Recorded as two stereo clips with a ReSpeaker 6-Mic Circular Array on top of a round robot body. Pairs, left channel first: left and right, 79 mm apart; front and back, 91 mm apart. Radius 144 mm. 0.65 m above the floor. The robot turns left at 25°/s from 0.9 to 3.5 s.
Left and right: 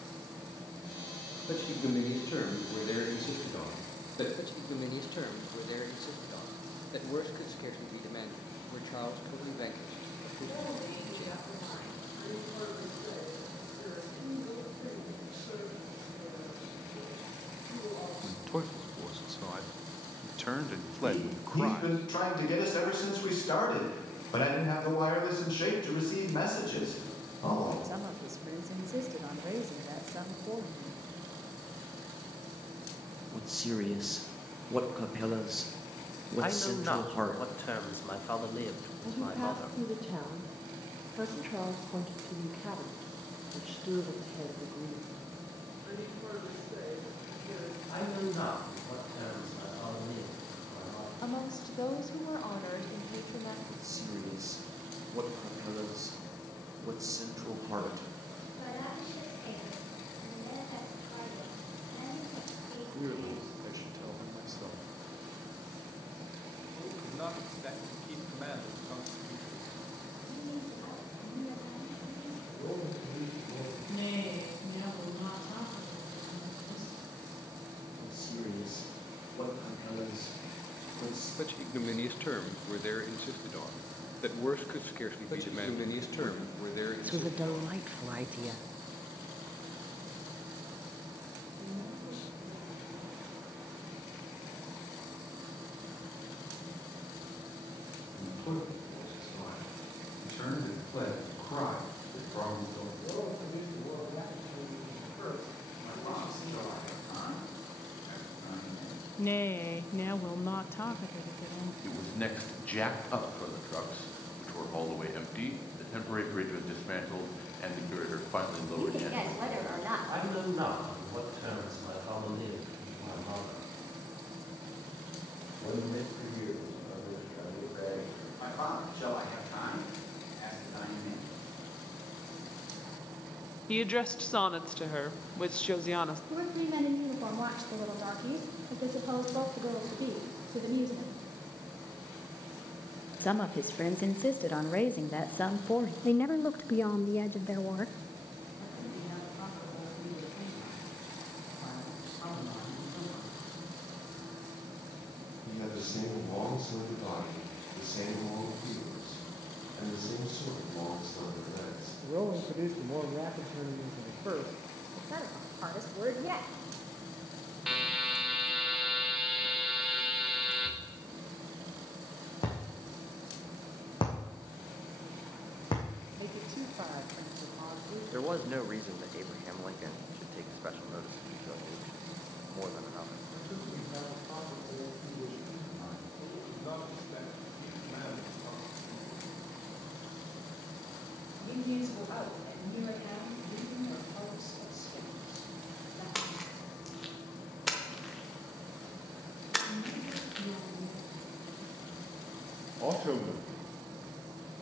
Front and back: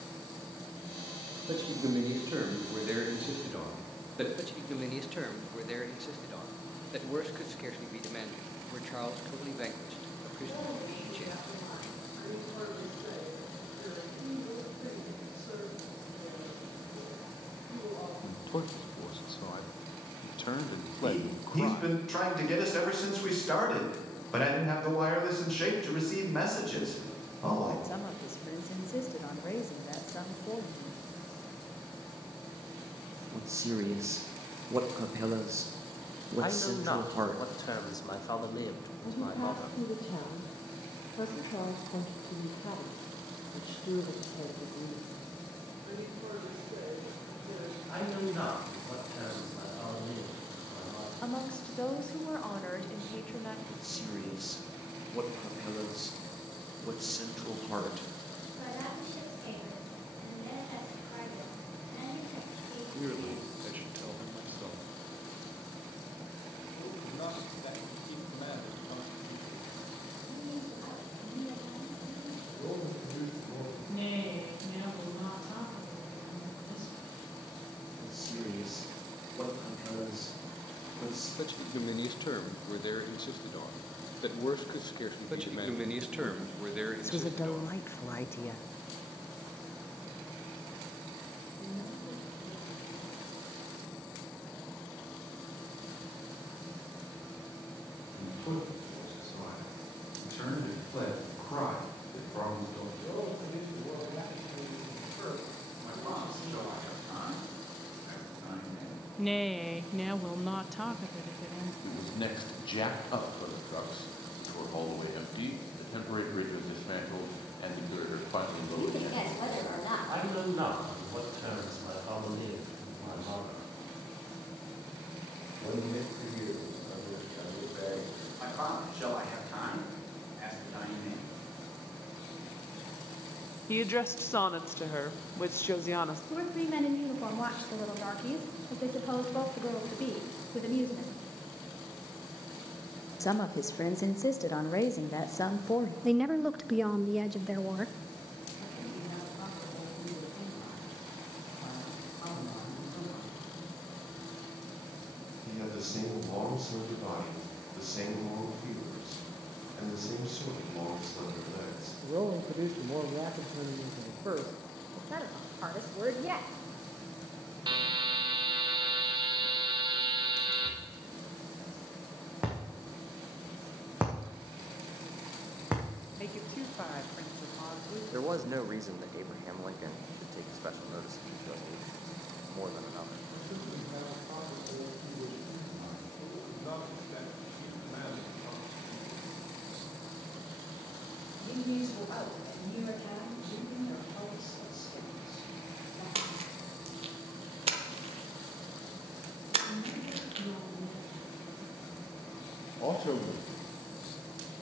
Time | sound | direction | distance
1.5 | a man speaking | 145° left | 1.4 m
4.4 | a man speaking | 90° left | 0.9 m
10.5 | a woman speaking | 45° left | 3.5 m
12.2 | a woman speaking | 65° left | 4.5 m
18.2 | a man speaking | 5° right | 0.8 m
21.0 | a man speaking | 90° left | 4 m
27.8 | a woman speaking | 55° right | 1.0 m
33.3 | a man speaking | 175° right | 1.0 m
36.4 | a man speaking | 35° left | 1.1 m
39.0 | a woman speaking | 5° right | 1.1 m
45.9 | a woman speaking | 150° right | 3 m
47.9 | a man speaking | 85° left | 3.5 m
51.2 | a woman speaking | 80° left | 1.3 m
53.7 | a man speaking | 85° right | 1.5 m
58.5 | a woman speaking | 70° left | 5.5 m
62.9 | a man speaking | 110° right | 1.3 m
66.8 | a man speaking | 5° right | 1.5 m
70.2 | a woman speaking | 110° left | 4 m
72.5 | a man speaking | 85° left | 4.5 m
73.9 | a woman speaking | 75° left | 4.5 m
78.0 | a man speaking | 90° left | 4.5 m
81.4 | a man speaking | 25° left | 0.8 m
85.3 | a man speaking | 105° left | 1.0 m
87.0 | a woman speaking | 35° right | 0.5 m
91.6 | a woman speaking | 90° right | 3 m
98.2 | a man speaking | 60° left | 3 m
103.0 | a man speaking | 70° left | 4.5 m
105.8 | a man speaking | 110° left | 4.5 m
109.2 | a woman speaking | 90° left | 0.5 m
111.8 | a man speaking | 20° left | 1.6 m
118.8 | a woman speaking | 25° right | 2.5 m
120.1 | a man speaking | 125° right | 4 m
125.6 | a man speaking | 65° left | 4.5 m
128.4 | a man speaking | 100° left | 4.5 m
133.7 | a woman speaking | 30° left | 0.6 m
136.3 | a woman speaking | 70° right | 1.4 m
143.2 | a woman speaking | 35° left | 0.8 m
146.0 | a woman speaking | 95° left | 0.5 m
148.6 | a man speaking | 45° left | 3.5 m
155.4 | a man speaking | 90° left | 4 m
162.0 | a man speaking | 135° right | 0.8 m
165.1 | a woman speaking | 120° right | 0.8 m
167.7 | a buzzer | 175° right | 1.3 m
170.7 | a thud | 105° left | 2.0 m
176.2 | a woman speaking | 75° right | 1.2 m
178.1 | a man speaking | 150° right | 0.7 m
183.3 | a man speaking | 175° left | 2.0 m
186.2 | a man speaking | 60° left | 3.5 m
191.4 | a woman speaking | 50° left | 3.5 m
196.2 | a splash | straight behind | 0.9 m
199.6 | a woman speaking | 65° left | 5.5 m
202.8 | a man speaking | 30° right | 1.1 m